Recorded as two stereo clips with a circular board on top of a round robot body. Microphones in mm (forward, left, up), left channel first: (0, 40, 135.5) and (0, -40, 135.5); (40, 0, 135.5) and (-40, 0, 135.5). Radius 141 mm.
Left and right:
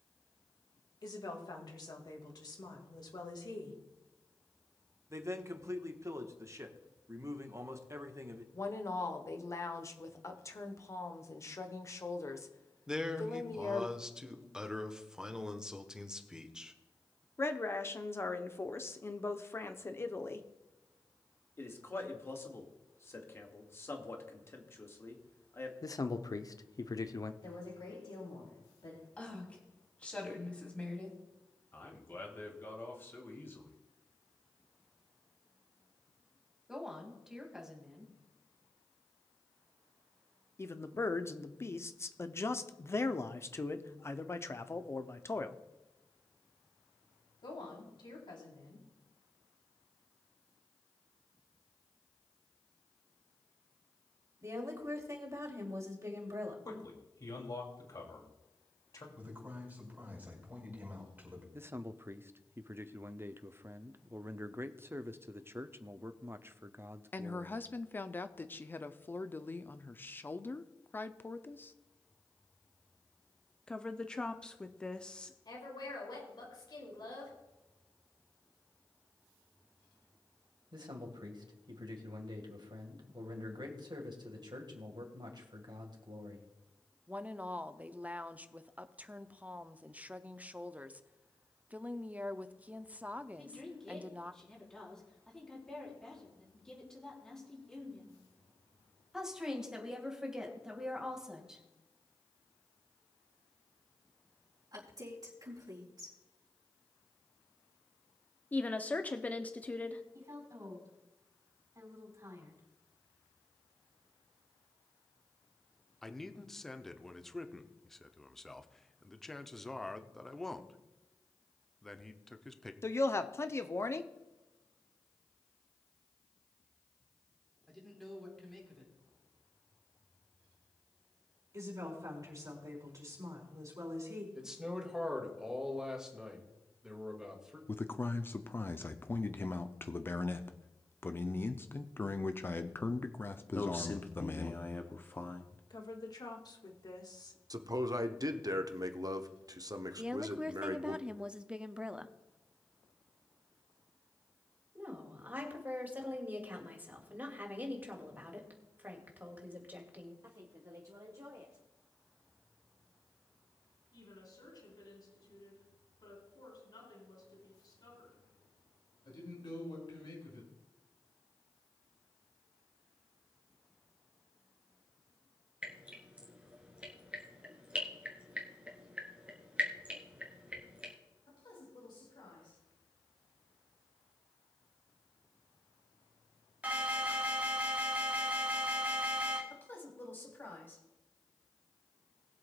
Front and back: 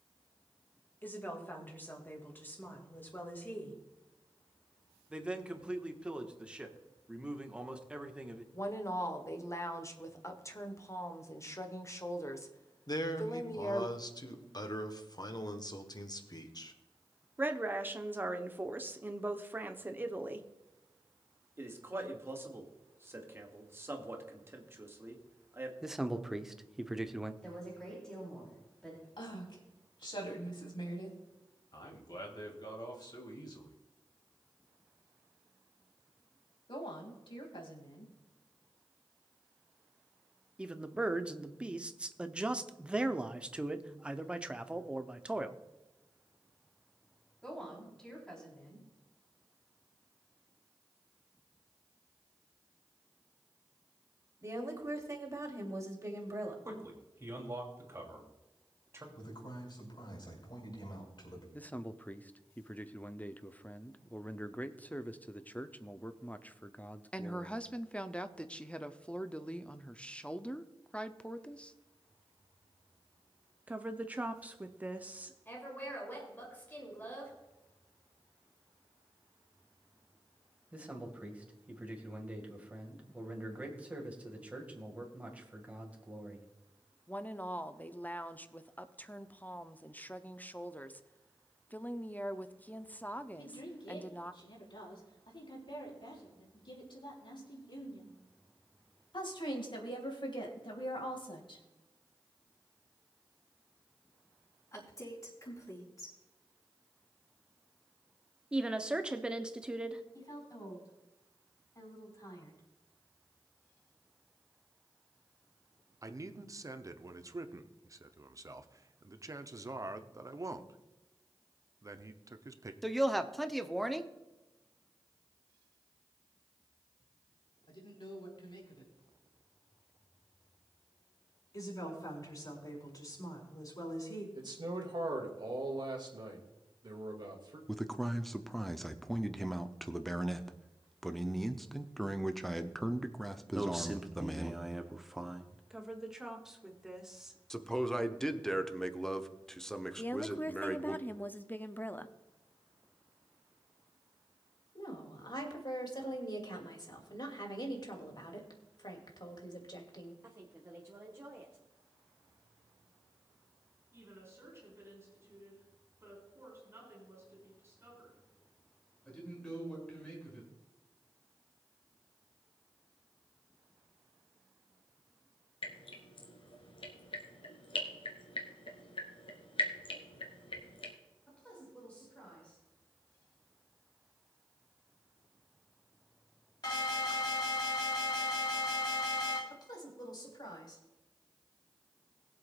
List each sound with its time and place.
1.0 s a woman speaking: 65° left, 2.5 m
5.1 s a man speaking: 110° right, 1.5 m
8.5 s a woman speaking: 45° left, 1.5 m
12.9 s a man speaking: 10° right, 1.4 m
17.4 s a woman speaking: 130° left, 1.1 m
21.6 s a man speaking: 135° left, 2 m
25.8 s a man speaking: 95° left, 1.0 m
27.4 s a woman speaking: 80° left, 4 m
29.2 s a woman speaking: 15° left, 3.5 m
31.7 s a man speaking: 30° left, 2.5 m
36.7 s a woman speaking: 5° right, 3 m
40.6 s a man speaking: 110° left, 1.0 m
47.4 s a woman speaking: 80° left, 4 m
54.4 s a woman speaking: 135° right, 3 m
56.6 s a man speaking: 125° left, 3 m
59.1 s a man speaking: 20° right, 5.5 m
61.5 s a man speaking: 60° right, 0.9 m
67.1 s a woman speaking: 60° left, 0.9 m
73.7 s a woman speaking: 150° left, 0.9 m
75.5 s a woman speaking: 65° left, 6 m
80.7 s a man speaking: 110° right, 2 m
87.1 s a woman speaking: 45° right, 0.9 m
93.3 s a woman speaking: 10° left, 4.5 m
99.1 s a woman speaking: 5° right, 2.5 m
104.7 s a woman speaking: 50° right, 4 m
108.5 s a woman speaking: 120° left, 1.0 m
110.1 s a woman speaking: 45° right, 5 m
116.0 s a man speaking: 175° left, 1.0 m
122.8 s a woman speaking: 90° left, 1.0 m
127.7 s a man speaking: straight ahead, 4 m
131.5 s a woman speaking: 40° right, 4.5 m
134.3 s a man speaking: 170° right, 2.5 m
137.7 s a man speaking: 85° left, 0.9 m
143.5 s a man speaking: 100° left, 1.1 m
145.7 s a woman speaking: 95° left, 2.0 m
147.5 s a man speaking: 85° right, 1.1 m
150.0 s a woman speaking: 30° right, 0.9 m
154.8 s a woman speaking: 25° right, 2.5 m
160.2 s a woman speaking: 130° right, 1.7 m
163.9 s a woman speaking: 120° left, 7 m
169.1 s a man speaking: 80° left, 6.5 m
175.6 s dripping: 15° right, 1.5 m
181.3 s a woman speaking: 75° left, 5.5 m
186.6 s an alarm: 20° right, 3 m
189.5 s a woman speaking: 30° left, 3.5 m